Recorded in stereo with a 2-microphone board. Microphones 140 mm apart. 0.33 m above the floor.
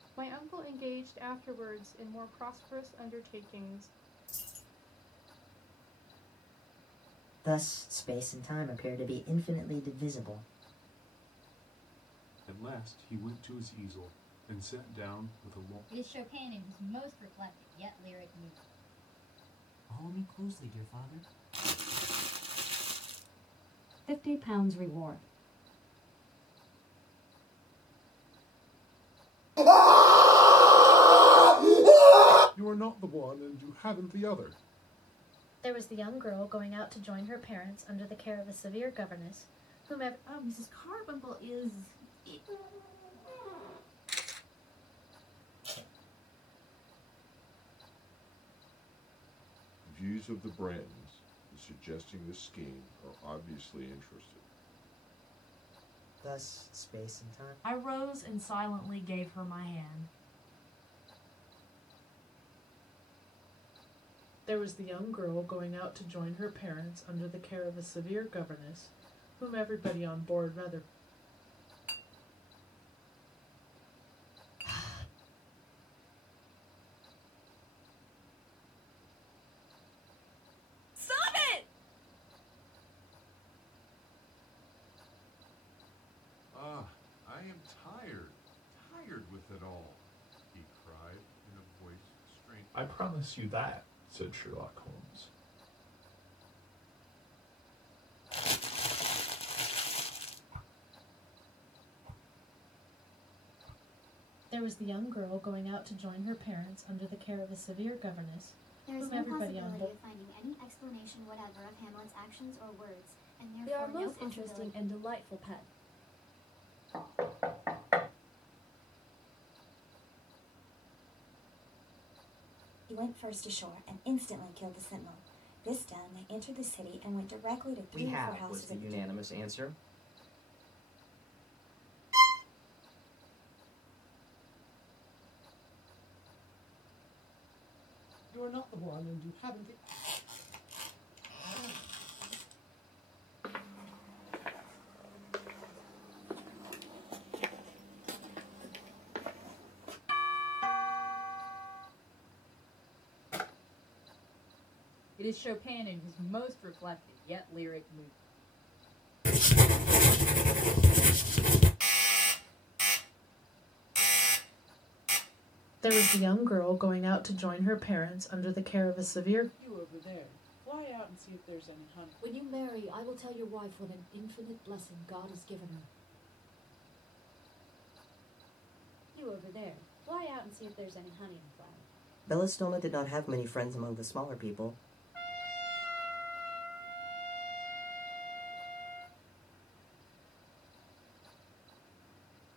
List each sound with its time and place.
0.2 s a woman speaking: 20° right (ahead or behind), 1.1 m
4.3 s a dropped coin: 55° left (ahead or behind), 2 m
7.4 s a man speaking: 30° left (ahead or behind), 2.5 m
12.5 s a man speaking: 40° left (ahead or behind), 2.5 m
15.9 s a woman speaking: 55° right (ahead or behind), 1.4 m
19.9 s a man speaking: 20° left (ahead or behind), 3 m
21.5 s crumpling: 45° right (ahead or behind), 0.6 m
24.1 s a woman speaking: 5° right (ahead or behind), 1.8 m
29.6 s a scream: 25° right (ahead or behind), 1.2 m
32.6 s a man speaking: 20° left (ahead or behind), 0.8 m
35.6 s a woman speaking: 10° left (ahead or behind), 1.2 m
40.3 s a woman speaking: 20° left (ahead or behind), 2.5 m
42.5 s a squeak: 30° left (ahead or behind), 2.0 m
44.1 s a camera shutter: centre (ahead or behind), 1.1 m
45.6 s tape being pulled: 45° right (ahead or behind), 0.9 m
49.9 s a man speaking: 5° left (ahead or behind), 1.0 m
56.2 s a man speaking: 25° right (ahead or behind), 0.9 m
57.6 s a woman speaking: 25° left (ahead or behind), 3 m
64.5 s a woman speaking: 5° left (ahead or behind), 1.0 m
69.8 s a snare drum: 45° left (ahead or behind), 2 m
71.9 s a clink: 15° right (ahead or behind), 1.0 m
74.6 s breathing: 25° left (ahead or behind), 3 m
81.0 s a shout: 10° right (ahead or behind), 1.1 m
86.5 s a man speaking: 20° left (ahead or behind), 2.5 m
92.7 s a man speaking: 25° right (ahead or behind), 1.6 m
98.3 s crumpling: 45° left (ahead or behind), 0.6 m
100.5 s a whoosh: 60° right (ahead or behind), 1.0 m
104.5 s a woman speaking: 40° right (ahead or behind), 1.4 m
108.9 s a woman speaking: 20° left (ahead or behind), 2 m
113.7 s a woman speaking: centre (ahead or behind), 1.6 m
116.9 s knocking: 20° right (ahead or behind), 1.2 m
122.9 s a woman speaking: 45° right (ahead or behind), 1.6 m
127.9 s a man speaking: 20° right (ahead or behind), 0.9 m
132.1 s a violin: 20° right (ahead or behind), 0.5 m
138.3 s a man speaking: 45° left (ahead or behind), 1.2 m
139.8 s a squeak: 70° left (ahead or behind), 1.0 m
143.4 s footsteps: 10° left (ahead or behind), 2.5 m; by 150.0 s 45° right (ahead or behind), 1.5 m
150.1 s a doorbell: 40° left (ahead or behind), 2.5 m
153.3 s a drawer: 15° left (ahead or behind), 1.1 m
155.2 s a woman speaking: 20° left (ahead or behind), 1.0 m
159.2 s writing: 75° left (ahead or behind), 0.7 m
161.8 s a doorbell: 5° right (ahead or behind), 2 m
165.8 s a woman speaking: 20° left (ahead or behind), 0.9 m
169.6 s a woman speaking: 40° left (ahead or behind), 1.1 m
172.2 s a woman speaking: 35° right (ahead or behind), 1.3 m
179.2 s a woman speaking: 30° right (ahead or behind), 1.4 m
182.3 s a man speaking: 20° left (ahead or behind), 0.9 m
185.1 s a trumpet: 10° left (ahead or behind), 2.0 m